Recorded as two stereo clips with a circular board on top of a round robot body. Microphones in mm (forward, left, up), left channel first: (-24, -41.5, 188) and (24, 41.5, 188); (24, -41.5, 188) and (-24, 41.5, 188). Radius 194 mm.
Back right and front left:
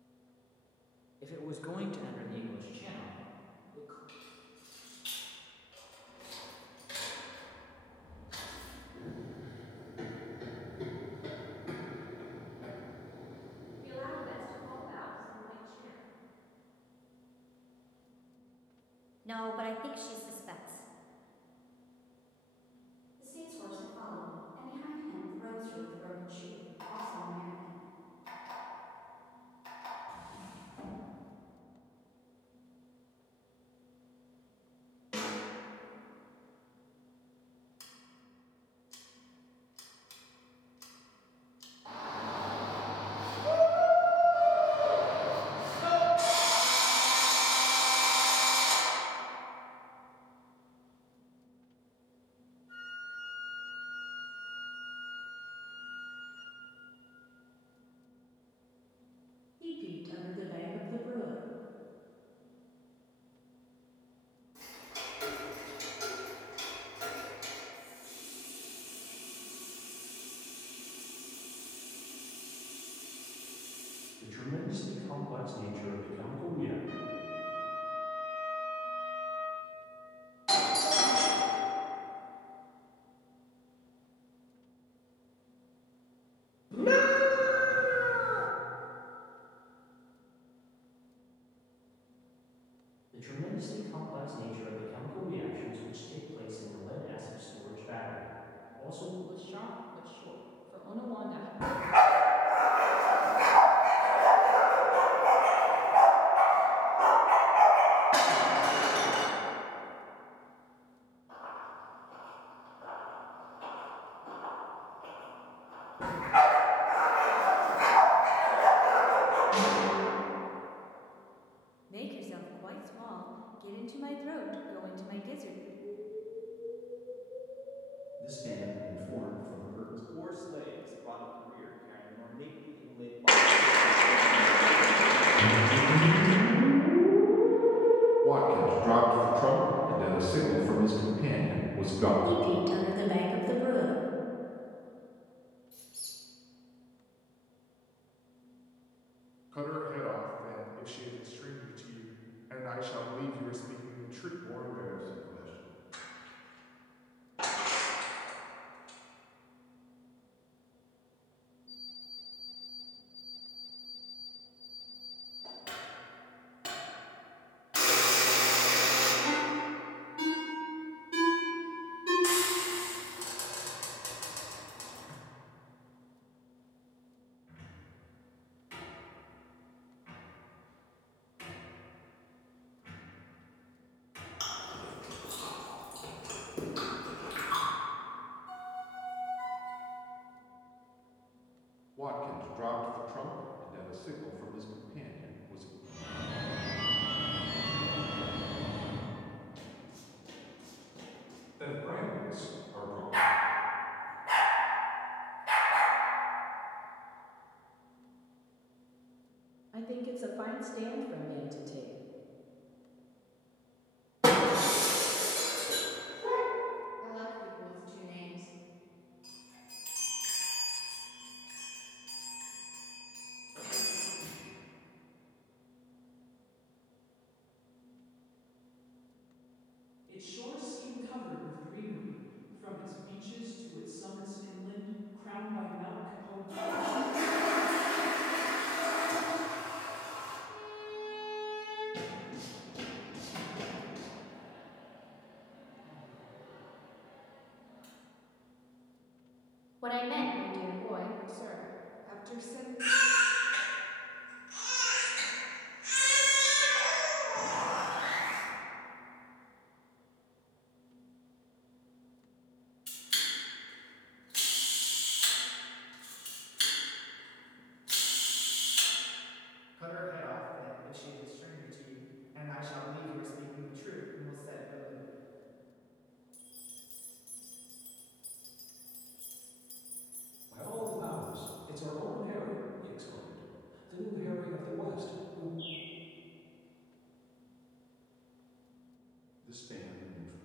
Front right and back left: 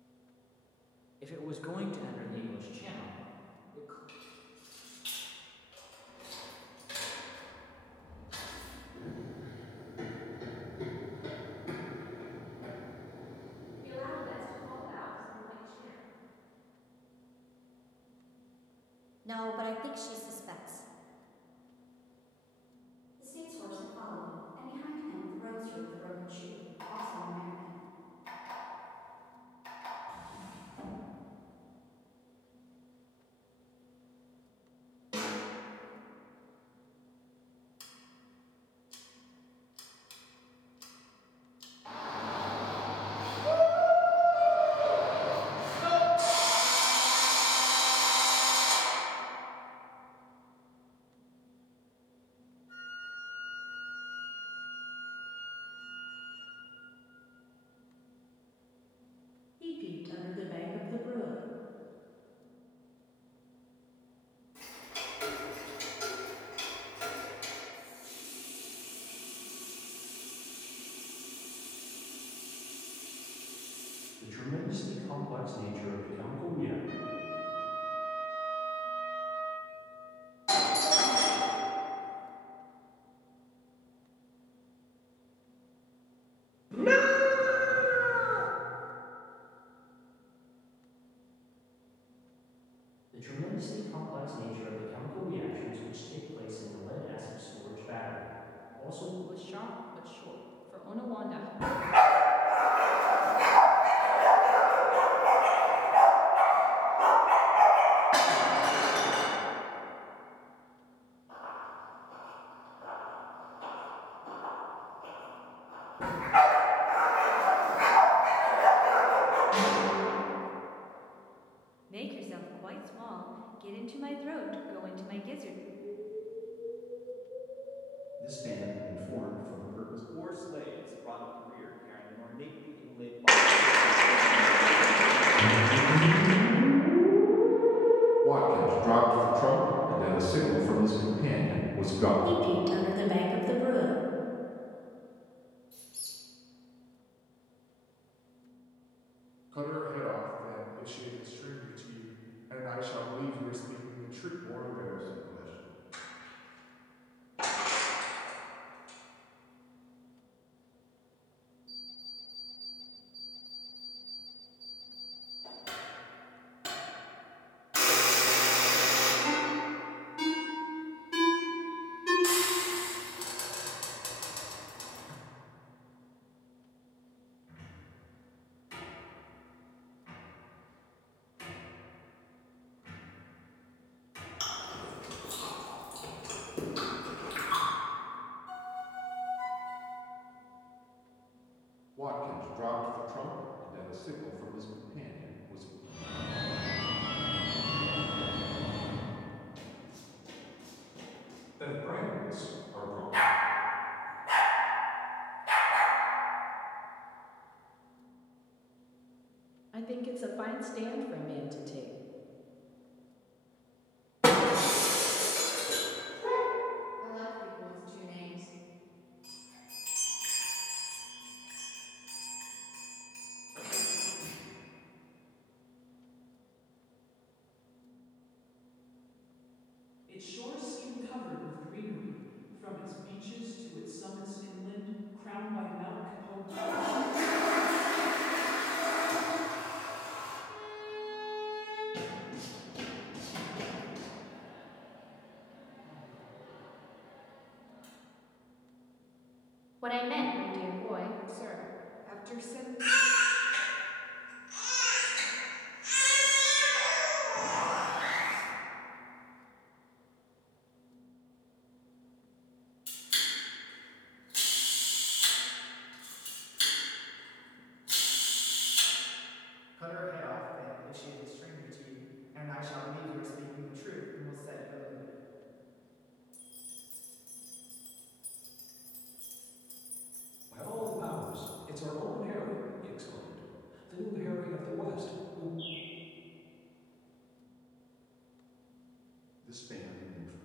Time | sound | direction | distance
1.2 | a man speaking | 155° right | 0.6 m
4.1 | keys jangling | 75° right | 1.0 m
8.9 | running footsteps | 10° right | 1.4 m
13.8 | a woman speaking | 20° right | 1.7 m
19.2 | a woman speaking | 125° left | 0.5 m
23.2 | a woman speaking | 40° right | 1.9 m
26.8 | an alarm clock | 80° right | 1.3 m
30.1 | a drawer | 160° left | 0.6 m
35.1 | a snare drum | 160° left | 0.8 m
37.8 | scissors | 65° right | 0.8 m
41.9 | a shout | 20° left | 1.2 m
46.2 | a drill | 35° right | 1.7 m
52.7 | a flute | 65° right | 1.8 m
59.6 | a woman speaking | 10° left | 0.6 m
64.5 | ticking | 5° left | 1.0 m
67.7 | a running tap | 55° right | 1.0 m
74.2 | a man speaking | 70° right | 1.7 m
76.9 | a trumpet | 60° right | 1.5 m
80.5 | a doorbell | 30° right | 1.2 m
86.7 | a scream | 160° right | 0.6 m
93.1 | a man speaking | 55° right | 1.4 m
99.2 | a woman speaking | 30° left | 0.8 m
101.6 | a dog barking | 120° left | 0.8 m
108.1 | breaking glass | 65° left | 1.4 m
111.3 | running footsteps | 60° right | 1.6 m
116.0 | a dog barking | 55° right | 0.9 m
119.5 | a snare drum | 75° right | 0.7 m
121.9 | a woman speaking | 165° right | 0.6 m
125.6 | an explosion | 55° right | 1.6 m
128.2 | a man speaking | 70° left | 1.2 m
130.1 | a man speaking | 5° left | 0.8 m
133.3 | a clap | 145° right | 0.5 m
135.4 | a whoosh | 20° right | 1.9 m
138.2 | a man speaking | 15° right | 0.8 m
142.2 | a woman speaking | 100° left | 0.8 m
145.7 | a squeak | 80° right | 1.1 m
149.5 | a man speaking | 140° left | 0.5 m
154.4 | a man speaking | 55° right | 1.6 m
155.9 | crushing | 70° right | 1.1 m
161.7 | an alarm clock | 55° right | 1.3 m
165.7 | a clunk | 140° left | 0.8 m
167.8 | a buzzer | 95° right | 1.1 m
169.2 | a ringtone | 30° left | 0.9 m
172.2 | frying | 60° right | 0.8 m
177.5 | a cupboard door | 10° right | 1.7 m
184.4 | chewing | 70° right | 1.1 m
188.5 | a violin | 10° right | 1.2 m
192.0 | a man speaking | 140° left | 0.7 m
195.8 | a phone ringing | 45° right | 0.6 m
199.6 | footsteps | 140° right | 0.9 m
201.6 | a man speaking | 10° right | 1.5 m
203.1 | a dog barking | 40° right | 1.9 m
209.7 | a woman speaking | 25° left | 0.6 m
214.2 | breaking glass | 5° left | 0.7 m
217.0 | a woman speaking | 85° right | 0.9 m
219.2 | a chime | 60° left | 0.9 m
224.2 | a clunk | 75° right | 1.4 m
230.1 | a woman speaking | 5° left | 1.1 m
236.5 | a toilet flushing | 50° right | 1.5 m
240.5 | a violin | 90° right | 0.5 m
241.9 | footsteps | 70° right | 1.5 m
243.3 | a microwave | 45° right | 1.1 m
249.8 | a woman speaking | 160° right | 0.7 m
251.3 | a woman speaking | 65° left | 0.8 m
252.8 | a baby crying | 10° right | 1.2 m
257.3 | a zipper | 145° right | 0.6 m
262.9 | a camera shutter | 35° right | 1.1 m
269.8 | a man speaking | 65° left | 1.0 m
276.3 | keys jangling | 120° right | 0.7 m
280.5 | a man speaking | 20° left | 1.1 m
285.6 | a bird | 60° right | 1.4 m
289.4 | a man speaking | 80° left | 0.8 m